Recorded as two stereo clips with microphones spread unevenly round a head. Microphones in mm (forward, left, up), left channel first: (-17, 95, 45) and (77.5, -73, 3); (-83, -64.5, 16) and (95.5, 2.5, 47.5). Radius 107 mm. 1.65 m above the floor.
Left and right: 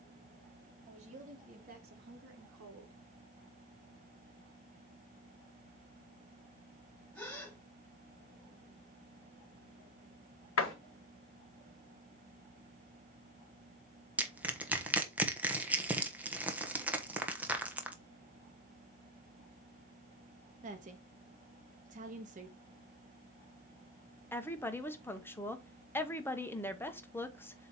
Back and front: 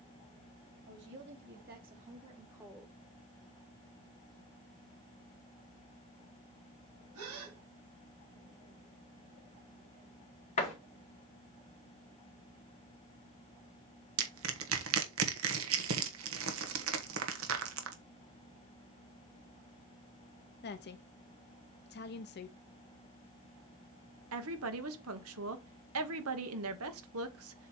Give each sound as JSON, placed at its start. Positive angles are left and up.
{"t": 0.9, "sound": "a woman speaking", "azimuth_deg": 0, "distance_m": 3.0}
{"t": 7.2, "sound": "a gasp", "azimuth_deg": 40, "distance_m": 2.0}
{"t": 10.6, "sound": "a door slam", "azimuth_deg": 135, "distance_m": 1.8}
{"t": 14.2, "sound": "crushing", "azimuth_deg": 25, "distance_m": 1.1}
{"t": 20.6, "sound": "a woman speaking", "azimuth_deg": -120, "distance_m": 0.6}
{"t": 24.3, "sound": "a woman speaking", "azimuth_deg": 45, "distance_m": 1.1}